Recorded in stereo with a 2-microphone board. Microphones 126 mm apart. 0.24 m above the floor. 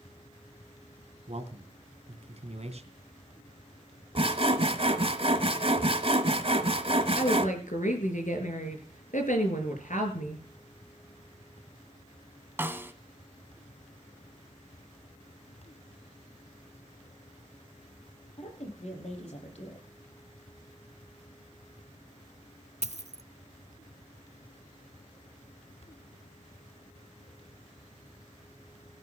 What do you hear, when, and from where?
1.3 s a man speaking: 55° right (ahead or behind), 2.5 m
4.2 s sawing: 45° right (ahead or behind), 1.0 m
7.2 s a woman speaking: 75° left (ahead or behind), 4.5 m
12.6 s a snare drum: 15° right (ahead or behind), 1.1 m
18.4 s a woman speaking: 55° left (ahead or behind), 7 m
22.8 s a dropped coin: 60° right (ahead or behind), 0.6 m